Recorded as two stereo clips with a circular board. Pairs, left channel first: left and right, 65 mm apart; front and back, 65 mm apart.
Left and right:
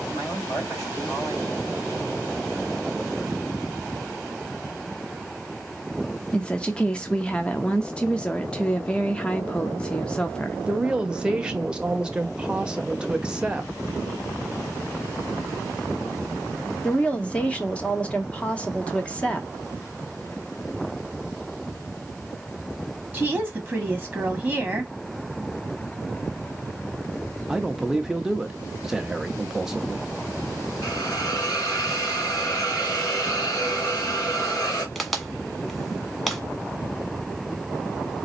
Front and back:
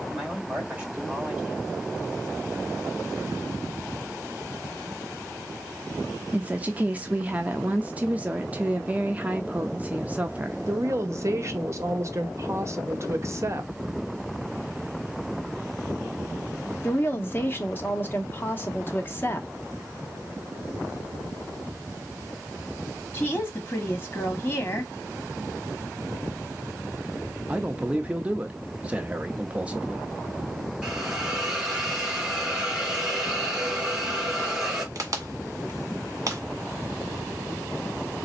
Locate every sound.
0.1 s a man speaking: 110° left, 3 m
6.3 s a woman speaking: 145° left, 0.7 m
10.7 s a woman speaking: 160° right, 0.9 m
16.8 s a woman speaking: 30° left, 1.0 m
23.1 s a woman speaking: 30° right, 1.4 m
27.5 s a man speaking: 160° right, 0.6 m
30.8 s a hiss: 100° left, 2.5 m
35.0 s a crack: 175° left, 1.5 m